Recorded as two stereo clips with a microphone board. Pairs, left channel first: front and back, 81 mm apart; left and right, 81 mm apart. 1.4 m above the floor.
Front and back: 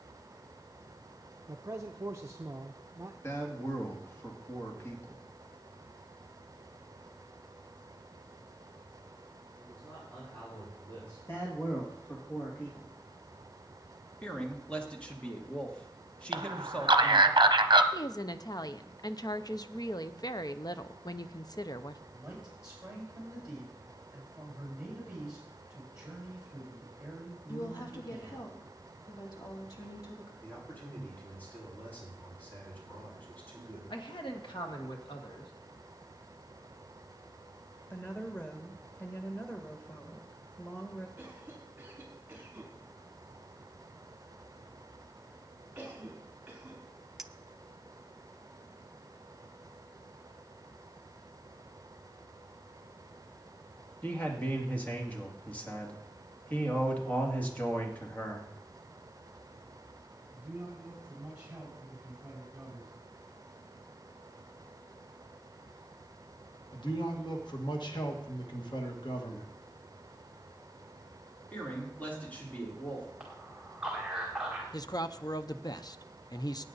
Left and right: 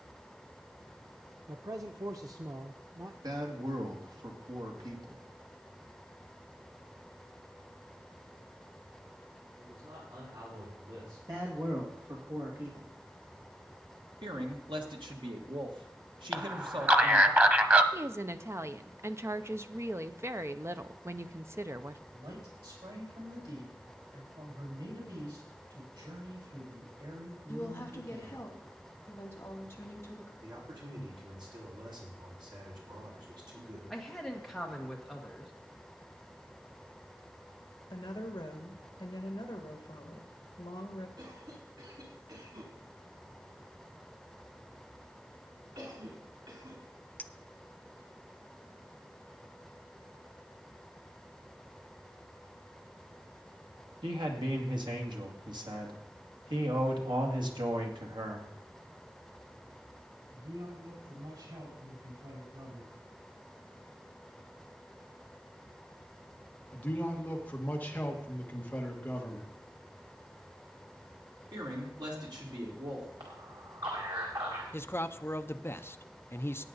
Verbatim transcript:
The present force is small. Not bad world for poor people. It's not on our list. Bad world for poor people. Fearing lest it should be a wolf, she hid herself. He is an Italian and charges really very little when you consider what light sprang from the deep and from her native east to journey through the air. You will have to get help. Prevent all returning to the... The opportunity to instill a lesson on the savage barbs was too good. I had in common with others. Another row, and yet another row followed. Long row. He had been his angel, he said. He owed all his joy to her. Do not look for much help from the Confederate government. Do not look for much help from the Confederate government. Fearing lest it should be a wolf. His crops were of the best, and he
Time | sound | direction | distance
1.5 | a man speaking | 130° right | 0.6 m
3.2 | a man speaking | 60° right | 2 m
9.6 | a man speaking | 70° right | 5.5 m
11.3 | a man speaking | 55° right | 2.0 m
14.2 | a man speaking | 75° right | 1.5 m
16.3 | a man speaking | 155° right | 0.8 m
17.9 | a woman speaking | 35° right | 0.6 m
22.1 | a man speaking | 100° right | 7 m
27.5 | a woman speaking | 30° left | 2.5 m
30.4 | a man speaking | 70° right | 5.5 m
33.9 | a man speaking | straight ahead | 1.7 m
37.9 | a woman speaking | 60° left | 1.9 m
41.2 | a cough | 110° right | 4.5 m
47.2 | a clink | 105° left | 0.5 m
54.0 | a man speaking | 70° right | 2 m
60.3 | a man speaking | 105° right | 8.5 m
66.7 | a man speaking | 20° left | 1.7 m
71.5 | a man speaking | 70° right | 4.5 m
73.2 | a man speaking | 100° right | 1.7 m
74.7 | a man speaking | 30° left | 0.6 m